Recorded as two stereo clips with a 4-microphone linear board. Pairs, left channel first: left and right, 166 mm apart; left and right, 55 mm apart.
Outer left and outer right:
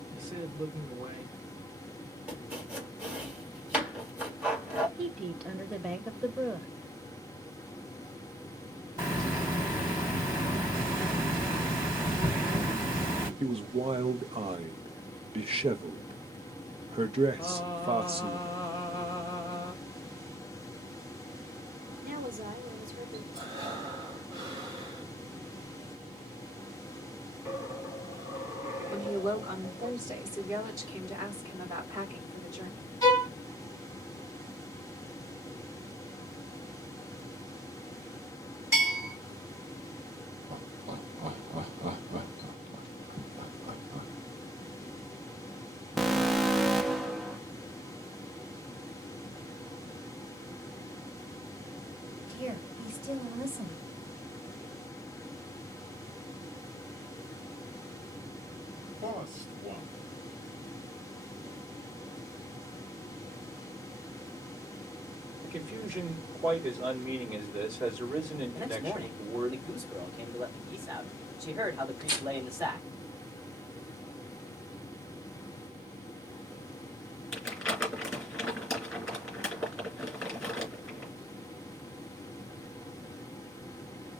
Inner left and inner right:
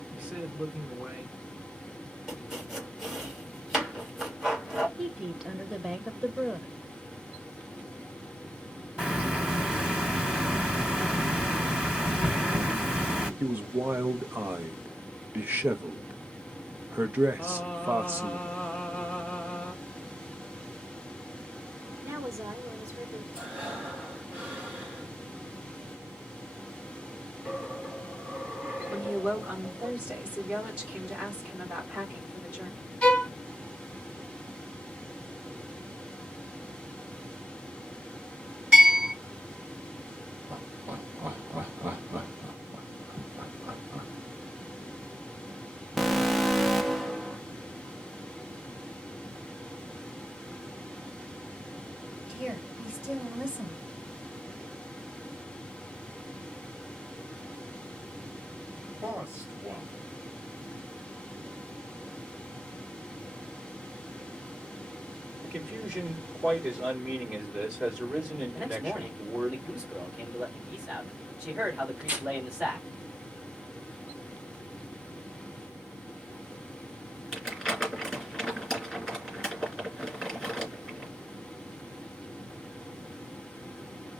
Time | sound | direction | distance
0.1 | a man speaking | 25° right (ahead or behind) | 3.5 m
2.3 | chopping | 10° right (ahead or behind) | 1.7 m
5.0 | a woman speaking | 10° right (ahead or behind) | 0.6 m
9.0 | a hiss | 20° right (ahead or behind) | 4.5 m
13.4 | a man speaking | 35° right (ahead or behind) | 0.7 m
17.4 | singing | 20° left (ahead or behind) | 1.3 m
22.0 | a woman speaking | 55° right (ahead or behind) | 1.0 m
23.3 | breathing | 25° right (ahead or behind) | 4 m
27.4 | a dropped coin | 15° right (ahead or behind) | 4.5 m
28.9 | a woman speaking | 25° right (ahead or behind) | 2.5 m
33.0 | a violin | 20° left (ahead or behind) | 1.3 m
38.7 | a bell | 15° right (ahead or behind) | 2.5 m
40.5 | laughter | 45° right (ahead or behind) | 1.3 m
46.0 | an alarm | centre (ahead or behind) | 0.5 m
52.3 | a woman speaking | 15° right (ahead or behind) | 4.5 m
59.0 | a man speaking | 30° right (ahead or behind) | 2 m
65.4 | a man speaking | 15° right (ahead or behind) | 2.5 m
68.5 | a man speaking | 20° right (ahead or behind) | 2.5 m
72.0 | tearing paper | 25° right (ahead or behind) | 1.0 m
77.3 | crumpling | centre (ahead or behind) | 3 m